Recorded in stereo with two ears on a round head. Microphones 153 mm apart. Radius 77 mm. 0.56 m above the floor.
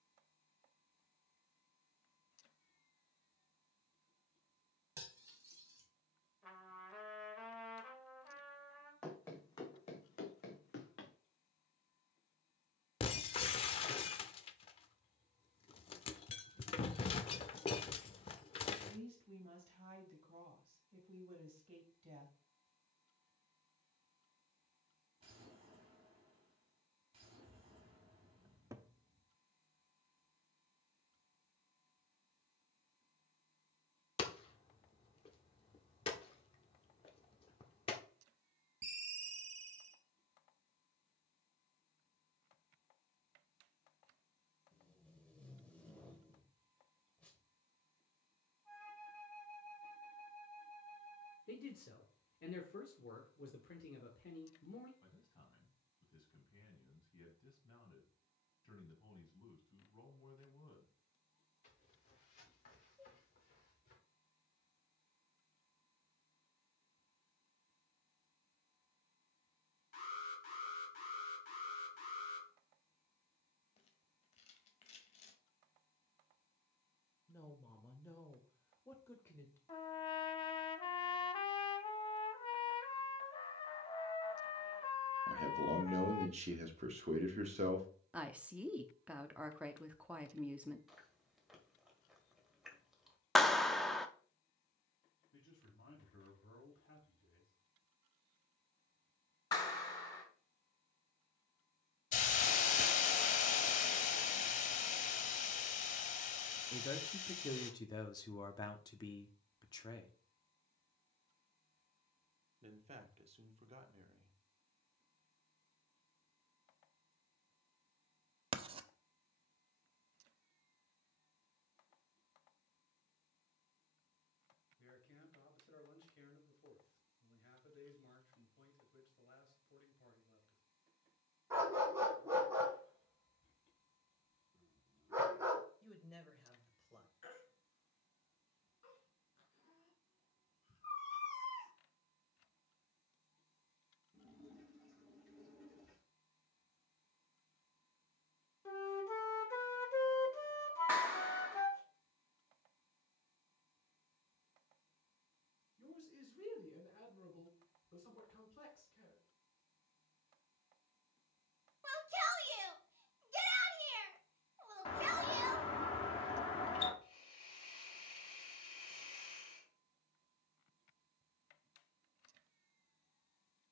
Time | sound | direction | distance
5.0 | cutlery clinking | 15° right (ahead or behind) | 2 m
6.4 | a trumpet | centre (ahead or behind) | 2.5 m
9.0 | running footsteps | 5° left (ahead or behind) | 2.0 m
13.0 | breaking glass | 30° left (ahead or behind) | 0.6 m
18.8 | a woman speaking | 35° right (ahead or behind) | 3 m
25.2 | an explosion | 35° right (ahead or behind) | 2.5 m
28.4 | a cupboard door | 20° right (ahead or behind) | 0.5 m
34.2 | hammering | 35° left (ahead or behind) | 1.2 m
38.8 | a ringtone | 40° right (ahead or behind) | 1.7 m
44.7 | tape being pulled | 10° left (ahead or behind) | 1.7 m
48.6 | a flute | centre (ahead or behind) | 4 m
51.5 | a man speaking | 55° left (ahead or behind) | 1.4 m
55.0 | a man speaking | 30° left (ahead or behind) | 3.5 m
61.6 | footsteps | 40° left (ahead or behind) | 4.5 m
63.0 | a cowbell | centre (ahead or behind) | 3.5 m
69.9 | an alarm | 50° left (ahead or behind) | 4 m
73.8 | a rattle | 40° left (ahead or behind) | 1.4 m
77.3 | a woman speaking | 15° left (ahead or behind) | 1.7 m
79.7 | a trumpet | 30° left (ahead or behind) | 0.6 m
85.3 | a man speaking | 40° right (ahead or behind) | 1.3 m
88.1 | a woman speaking | 10° right (ahead or behind) | 0.6 m
90.9 | chewing | centre (ahead or behind) | 1.9 m
93.3 | a clap | centre (ahead or behind) | 0.7 m
95.3 | a man speaking | 75° left (ahead or behind) | 2.5 m
99.5 | a clap | 20° left (ahead or behind) | 5 m
102.1 | a hiss | 45° left (ahead or behind) | 1.1 m
106.7 | a man speaking | 25° left (ahead or behind) | 1.0 m
112.6 | a man speaking | 40° right (ahead or behind) | 1.0 m
118.5 | writing | 30° right (ahead or behind) | 0.5 m
124.8 | a man speaking | 70° left (ahead or behind) | 3 m
131.5 | a dog barking | 15° right (ahead or behind) | 1.8 m
135.8 | a man speaking | centre (ahead or behind) | 2 m
137.2 | a baby crying | 40° left (ahead or behind) | 2.5 m
144.1 | a splash | centre (ahead or behind) | 4 m
148.7 | a flute | 15° left (ahead or behind) | 1.3 m
150.9 | a clap | 10° right (ahead or behind) | 4 m
155.8 | a man speaking | 40° left (ahead or behind) | 5 m
161.8 | a shout | 15° right (ahead or behind) | 1.1 m
164.8 | a doorbell | 35° left (ahead or behind) | 1.5 m
167.0 | a hiss | 35° left (ahead or behind) | 5 m